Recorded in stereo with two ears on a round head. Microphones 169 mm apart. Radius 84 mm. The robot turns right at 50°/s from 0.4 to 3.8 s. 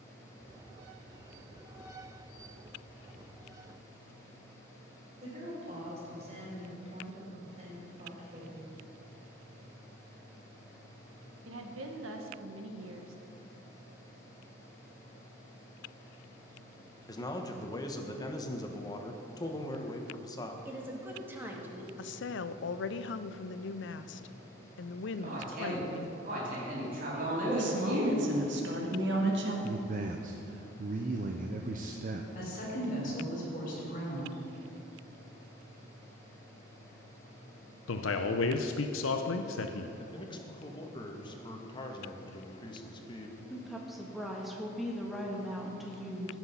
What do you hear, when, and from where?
5.2 s a woman speaking: 35° right (ahead or behind), 4 m
11.4 s a woman speaking: 80° right, 1.5 m
17.1 s a man speaking: 20° left (ahead or behind), 1.1 m
20.6 s a woman speaking: 10° right (ahead or behind), 1.6 m
22.0 s a woman speaking: 65° left (ahead or behind), 0.6 m
25.2 s a man speaking: 45° right (ahead or behind), 4 m
27.5 s a woman speaking: 65° right (ahead or behind), 1.9 m
29.6 s a man speaking: 45° right (ahead or behind), 0.7 m
32.4 s a woman speaking: 45° left (ahead or behind), 4 m
37.9 s a man speaking: 75° left (ahead or behind), 0.6 m
40.0 s a man speaking: 25° left (ahead or behind), 1.3 m
43.5 s a woman speaking: centre (ahead or behind), 1.6 m